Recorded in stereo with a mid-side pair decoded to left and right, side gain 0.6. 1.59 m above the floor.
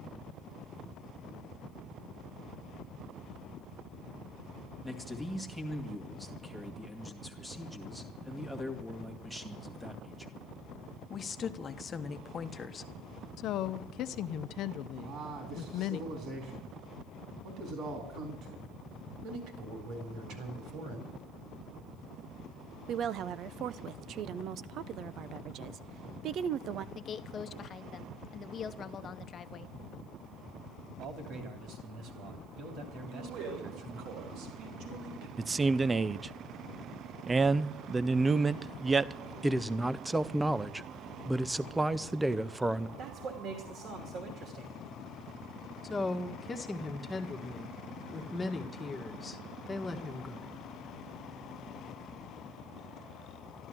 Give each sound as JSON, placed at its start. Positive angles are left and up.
{"t": 4.8, "sound": "a man speaking", "azimuth_deg": -5, "distance_m": 2.0}
{"t": 11.1, "sound": "a woman speaking", "azimuth_deg": 35, "distance_m": 1.1}
{"t": 13.4, "sound": "a woman speaking", "azimuth_deg": 60, "distance_m": 0.8}
{"t": 15.0, "sound": "a man speaking", "azimuth_deg": -60, "distance_m": 3.5}
{"t": 19.2, "sound": "a man speaking", "azimuth_deg": -70, "distance_m": 4.0}
{"t": 22.9, "sound": "a woman speaking", "azimuth_deg": -55, "distance_m": 0.7}
{"t": 26.9, "sound": "a woman speaking", "azimuth_deg": 40, "distance_m": 1.0}
{"t": 31.0, "sound": "a man speaking", "azimuth_deg": -60, "distance_m": 3.5}
{"t": 33.1, "sound": "a man speaking", "azimuth_deg": -65, "distance_m": 3.5}
{"t": 35.4, "sound": "a man speaking", "azimuth_deg": -25, "distance_m": 0.5}
{"t": 39.4, "sound": "a man speaking", "azimuth_deg": -10, "distance_m": 0.7}
{"t": 43.0, "sound": "a man speaking", "azimuth_deg": -55, "distance_m": 2.5}
{"t": 45.8, "sound": "a woman speaking", "azimuth_deg": 20, "distance_m": 1.7}